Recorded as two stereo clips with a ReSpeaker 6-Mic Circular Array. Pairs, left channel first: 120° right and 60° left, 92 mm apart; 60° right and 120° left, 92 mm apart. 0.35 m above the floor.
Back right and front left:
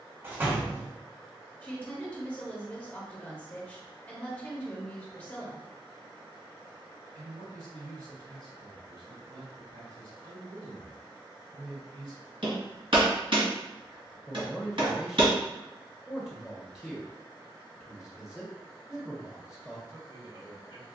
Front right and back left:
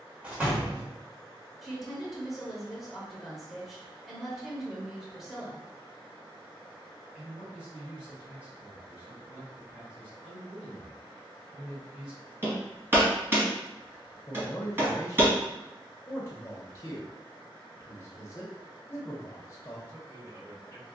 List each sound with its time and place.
0.2 s a door slam: 70° left, 1.0 m
1.6 s a woman speaking: 155° right, 1.1 m
7.2 s a man speaking: 45° left, 1.5 m
12.4 s hammering: 55° left, 1.4 m
14.3 s a man speaking: 20° right, 1.3 m
19.9 s a man speaking: 75° left, 1.7 m